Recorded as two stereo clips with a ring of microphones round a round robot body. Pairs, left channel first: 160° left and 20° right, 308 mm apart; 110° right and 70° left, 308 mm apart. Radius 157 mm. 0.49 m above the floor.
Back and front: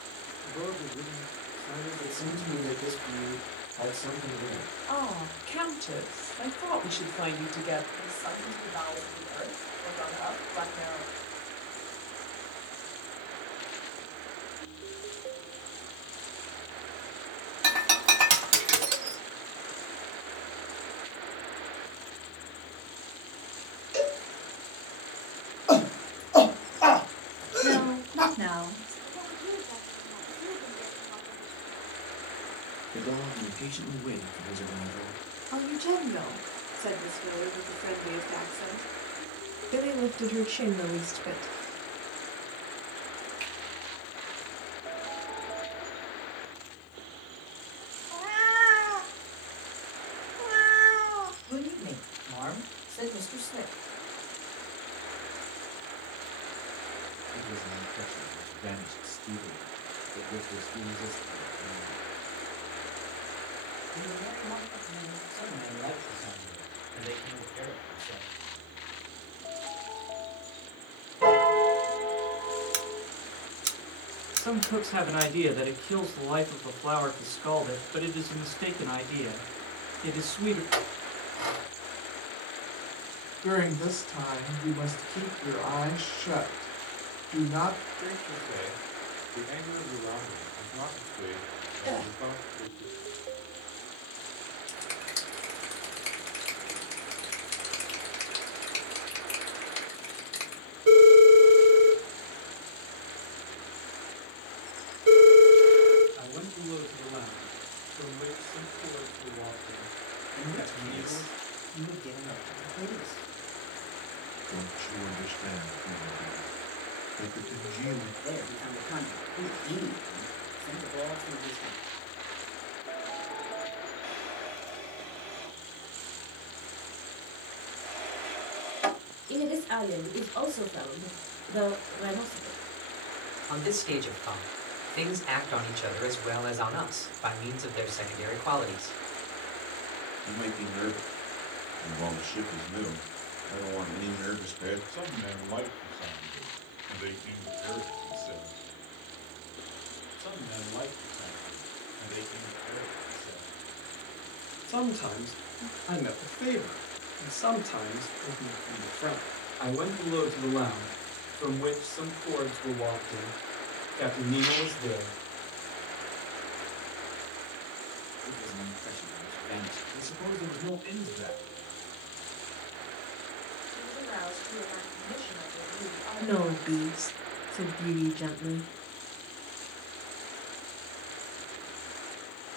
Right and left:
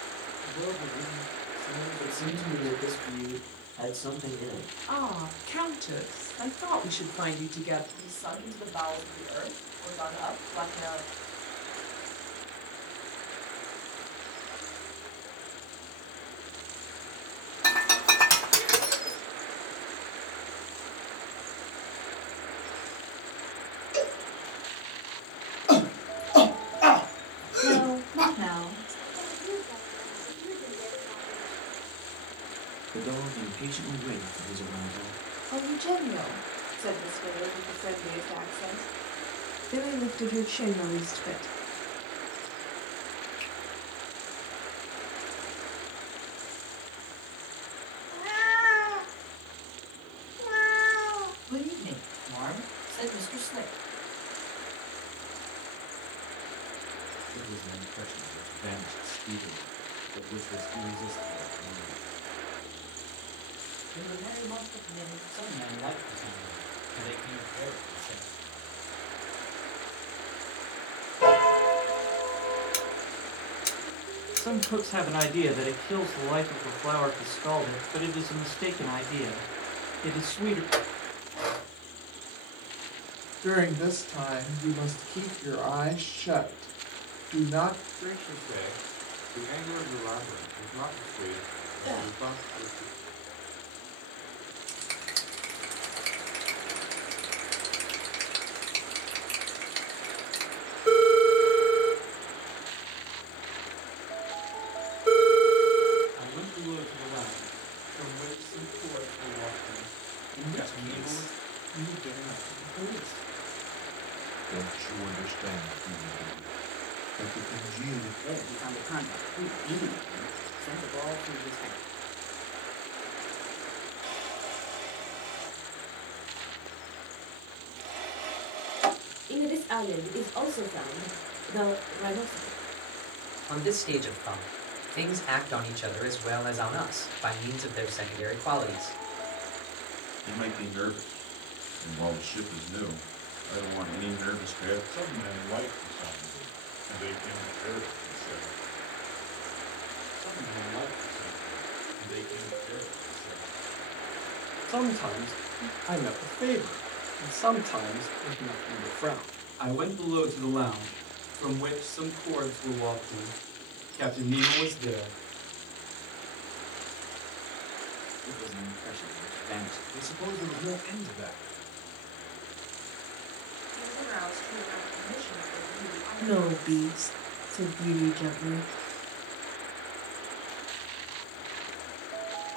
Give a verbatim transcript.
It seems to me that this view had something in it. Ah, Countess, I thought we should find you together. The sun into the bowels of the earth, or gone up, Black Arrow. The dog impatiently waited for his arrival. Oh, Eugenio, said Miss Willard with a friendliest accent. Billy lifted her chin a least bit. Good evening, Marm, said Mister Slick. It was an impression which vanished speedily, but which was irresistible. In the next month of men, some men liked the sound of it, and they came prepared for the set. Some cooks have an idea that it kills the life of the flour to scald it, but it is a mistaken idea. It is sweeter. During this time, you must keep your eyes shut. Do not... Strange to say, the anger of the robber was not persuaded by the responsibility. In this island is also found the rhinoceros. On this stage of thought, things act on each other as well as on us by means of their secondary qualities. You might be nervous, and while the ship is new, I don't want any nervous head. Some men like the sound of it, and they came prepared for the set. Some men like the sound of it, and they came prepared for the set. Sometimes I met with favor, and sometimes was met with a frown. I went below to the lounge, from which some cords were walked in. Captain Nemo was there. It was an impression which vanished. I suppose there was no end to that. No, beast, said Beauty gently.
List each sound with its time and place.
0.4 s a man speaking: 125° right, 0.7 m
2.0 s a man speaking: 75° right, 1.8 m
4.9 s a woman speaking: 145° right, 0.9 m
7.9 s a woman speaking: 20° right, 1.9 m
17.6 s breaking glass: 35° right, 1.3 m
23.9 s a cowbell: 70° right, 2 m
25.7 s a shout: 130° right, 0.9 m
27.6 s a woman speaking: 5° right, 1.2 m
29.0 s a woman speaking: 25° right, 1.5 m
32.9 s a man speaking: 115° left, 0.7 m
35.5 s a woman speaking: 5° right, 1.1 m
39.7 s a woman speaking: 40° right, 1.0 m
43.4 s a finger snap: 80° right, 1.4 m
48.1 s a cat meowing: 55° right, 0.6 m
51.5 s a man speaking: 80° left, 1.5 m
57.3 s a man speaking: 65° right, 1.3 m
63.9 s a man speaking: 105° right, 1.1 m
65.3 s a man speaking: 20° left, 1.2 m
71.2 s a piano: 105° right, 0.7 m
72.7 s scissors: 65° right, 0.6 m
74.4 s a man speaking: 25° right, 1.0 m
80.7 s a clink: 20° right, 1.8 m
83.4 s a woman speaking: 155° left, 1.1 m
88.0 s a man speaking: 20° left, 0.9 m
91.8 s a gasp: 5° right, 0.8 m
94.7 s a finger snap: 95° left, 1.3 m
100.9 s a phone ringing: 20° right, 1.3 m
106.2 s a man speaking: 20° left, 1.3 m
110.3 s a man speaking: 145° right, 0.9 m
114.5 s a man speaking: 140° left, 0.8 m
118.2 s a man speaking: 165° left, 1.0 m
124.0 s a drawer: 70° left, 0.9 m
129.3 s a woman speaking: 15° right, 1.2 m
133.5 s a man speaking: 30° right, 1.9 m
140.2 s a man speaking: 45° left, 1.1 m
144.9 s a man speaking: 20° right, 1.8 m
150.2 s a man speaking: 165° left, 1.2 m
154.7 s a man speaking: 145° left, 0.8 m
159.6 s a man speaking: 85° left, 1.5 m
164.3 s a rattle: 55° left, 1.0 m
168.3 s a man speaking: 150° left, 0.9 m
169.9 s a man speaking: 25° right, 1.0 m
173.8 s a woman speaking: 85° left, 1.6 m
176.2 s a woman speaking: 75° left, 0.7 m